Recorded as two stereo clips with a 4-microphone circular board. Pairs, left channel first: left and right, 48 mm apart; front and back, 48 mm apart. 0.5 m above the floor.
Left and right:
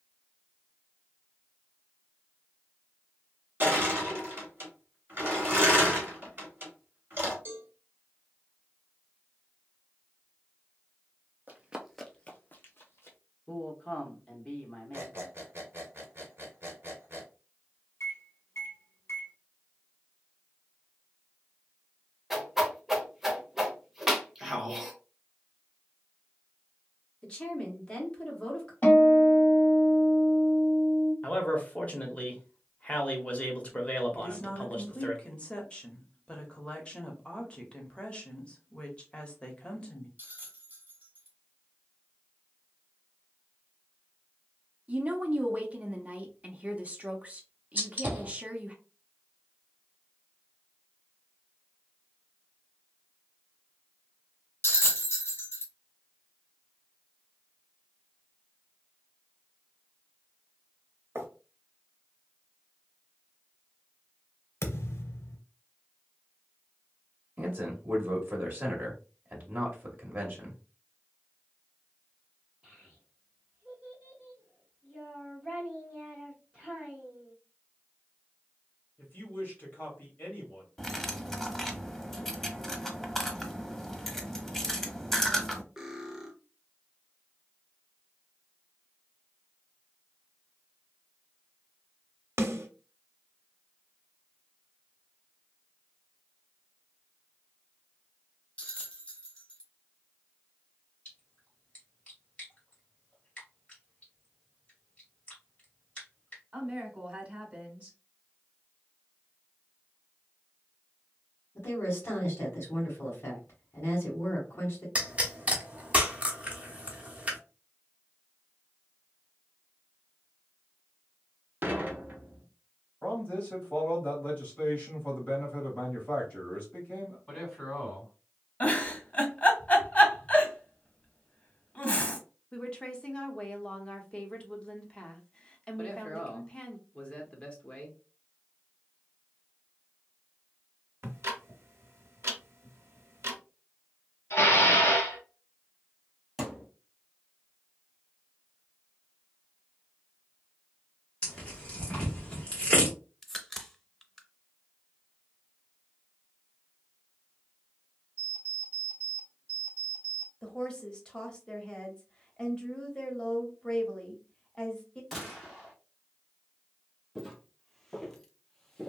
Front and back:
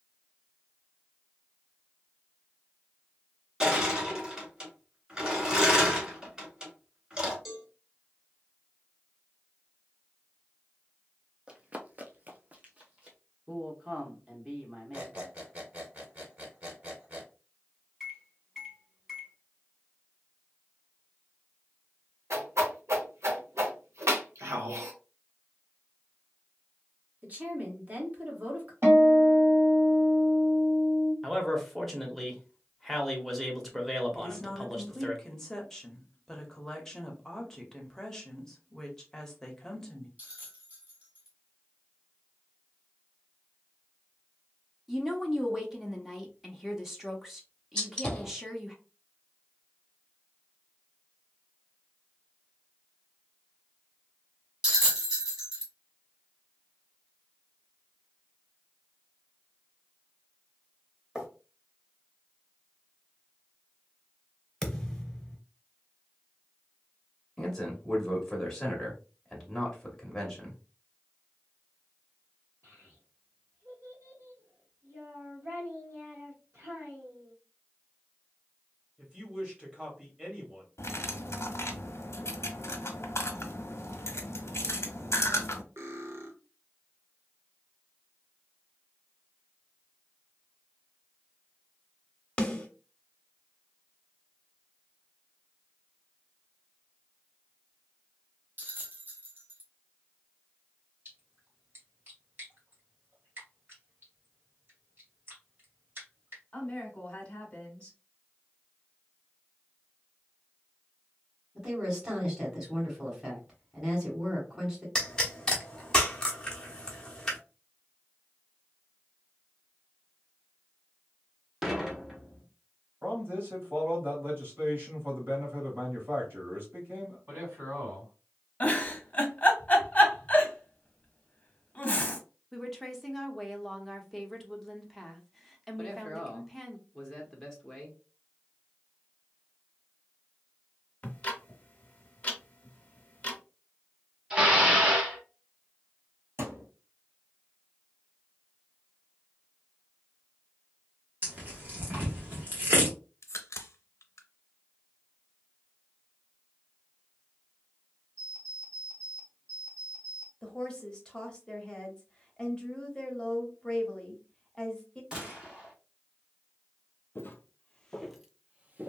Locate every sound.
3.6 s crushing: 110° right, 1.9 m
7.5 s a cowbell: 95° right, 1.1 m
11.5 s running footsteps: 120° right, 0.6 m; by 13.2 s 115° left, 1.3 m
13.5 s a man speaking: 135° left, 1.1 m
14.9 s a squeak: 125° right, 1.2 m
18.0 s a microwave: 90° left, 1.1 m
22.3 s a whoosh: 170° right, 0.7 m
27.2 s a woman speaking: 150° left, 1.0 m
28.8 s a guitar: 145° left, 1.5 m
31.2 s a man speaking: 85° left, 0.9 m
34.2 s a woman speaking: 65° left, 0.9 m
40.2 s a bell: 130° right, 1.6 m
44.9 s a woman speaking: 100° right, 0.7 m
47.8 s a gunshot: 65° right, 0.9 m
54.6 s a bell: 105° left, 1.6 m
61.1 s writing: 110° right, 1.1 m
64.6 s a thud: 80° left, 0.7 m
67.4 s a man speaking: 80° right, 1.0 m
72.6 s a child speaking: 175° right, 1.2 m
79.0 s a woman speaking: 120° left, 1.8 m
80.8 s cutlery clinking: 5° left, 0.6 m
85.8 s cutlery clinking: 165° right, 0.7 m
92.4 s a snare drum: 70° right, 0.6 m
98.6 s a bell: 150° left, 0.8 m
101.0 s a splash: 150° left, 1.8 m
106.5 s a woman speaking: 50° right, 1.2 m
111.5 s a woman speaking: 105° left, 1.5 m
115.0 s a pop: 60° right, 0.8 m
121.6 s dishes clattering: 100° right, 0.7 m
123.0 s a man speaking: 150° left, 1.9 m
127.3 s a man speaking: 165° left, 2.5 m
128.6 s a giggle: 45° left, 0.8 m
132.5 s a woman speaking: 85° left, 0.6 m
135.8 s a man speaking: 80° left, 0.7 m
141.0 s ticking: 60° right, 0.7 m
144.3 s dishes clattering: 110° left, 0.9 m
146.4 s a thud: 170° right, 1.0 m
151.2 s tearing paper: 145° left, 1.2 m
153.2 s a crack: 5° left, 0.5 m
158.2 s an alarm clock: 145° left, 1.5 m
160.4 s a woman speaking: 45° left, 0.9 m
165.1 s a gunshot: 175° left, 1.3 m
167.2 s footsteps: 5° left, 0.7 m; by 168.9 s 165° left, 0.6 m